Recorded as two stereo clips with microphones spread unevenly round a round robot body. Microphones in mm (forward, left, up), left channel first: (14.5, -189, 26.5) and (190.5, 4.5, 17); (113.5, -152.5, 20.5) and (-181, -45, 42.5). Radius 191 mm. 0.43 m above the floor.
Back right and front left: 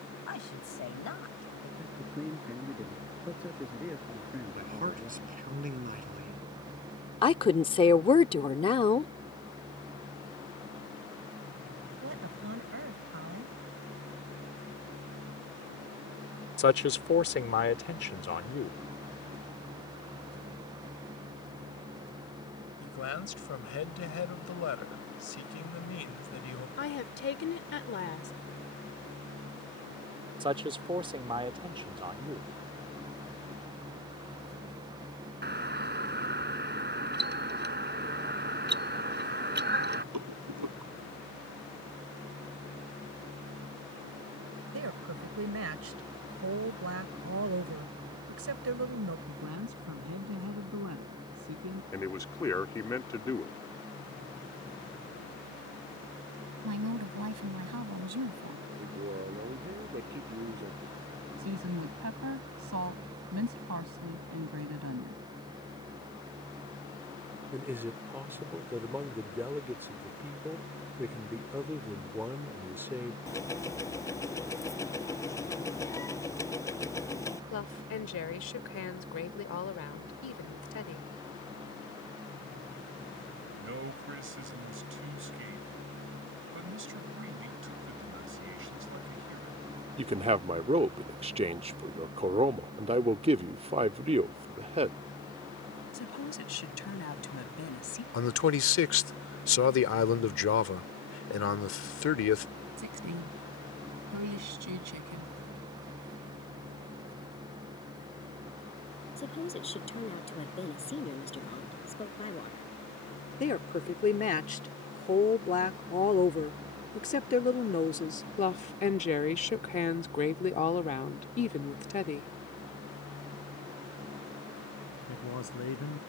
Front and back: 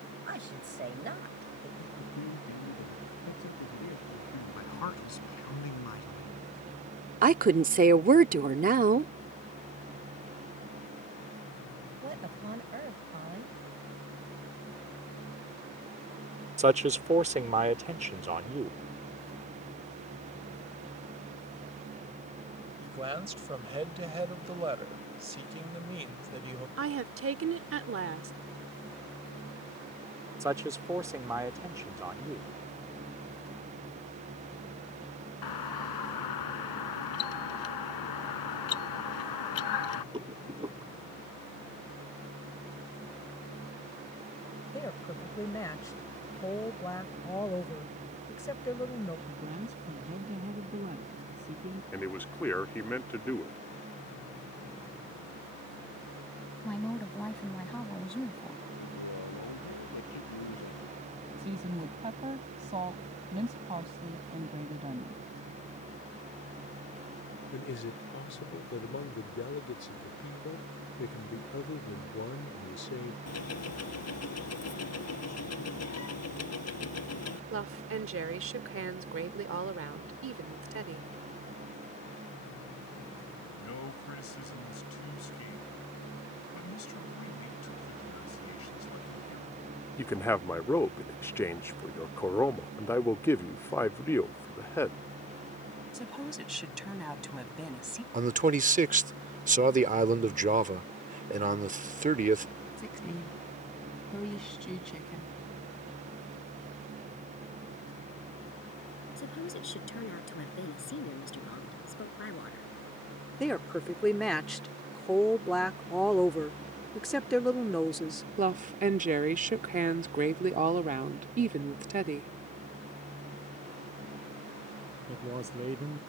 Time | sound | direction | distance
0.3 | a woman speaking | 145° right | ?
1.8 | a man speaking | 35° right | ?
4.5 | a man speaking | 10° right | ?
7.2 | a woman speaking | 175° right | ?
12.0 | a woman speaking | 95° left | ?
16.6 | a man speaking | 140° right | ?
22.8 | a man speaking | 130° right | ?
26.8 | a woman speaking | 170° right | ?
30.4 | a man speaking | 85° left | ?
35.4 | a doorbell | straight ahead | ?
40.1 | a rattle | 85° left | ?
44.7 | a woman speaking | 60° left | ?
49.3 | a man speaking | 90° left | ?
51.9 | a man speaking | 80° right | ?
56.6 | a woman speaking | 65° left | ?
58.7 | a man speaking | straight ahead | ?
61.4 | a woman speaking | 85° left | ?
67.5 | a man speaking | 30° right | ?
73.3 | ticking | 55° right | ?
77.5 | a woman speaking | 160° right | ?
83.6 | a man speaking | 25° left | ?
90.0 | a man speaking | 45° left | ?
95.9 | a woman speaking | 110° right | ?
98.1 | a man speaking | 140° right | ?
102.8 | a woman speaking | 70° left | ?
109.2 | a woman speaking | 65° right | ?
113.4 | a woman speaking | 100° right | ?
118.4 | a woman speaking | 160° right | ?
125.1 | a man speaking | 130° right | ?